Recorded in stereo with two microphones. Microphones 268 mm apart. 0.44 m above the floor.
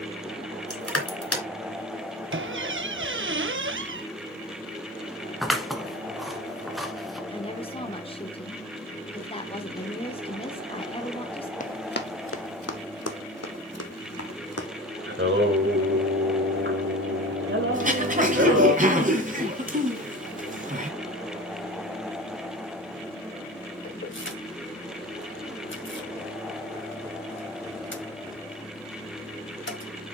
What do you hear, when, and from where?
0.7 s crushing: 60° left (ahead or behind), 2.5 m
2.3 s a squeak: 50° right (ahead or behind), 0.6 m
5.4 s scissors: centre (ahead or behind), 1.3 m
7.3 s a woman speaking: 20° left (ahead or behind), 1.2 m
11.6 s running footsteps: 30° left (ahead or behind), 1.0 m; by 14.7 s 60° left (ahead or behind), 1.7 m
15.1 s singing: 45° right (ahead or behind), 1.9 m
17.7 s throat clearing: 30° right (ahead or behind), 1.9 m
23.8 s keys jangling: 45° left (ahead or behind), 1.7 m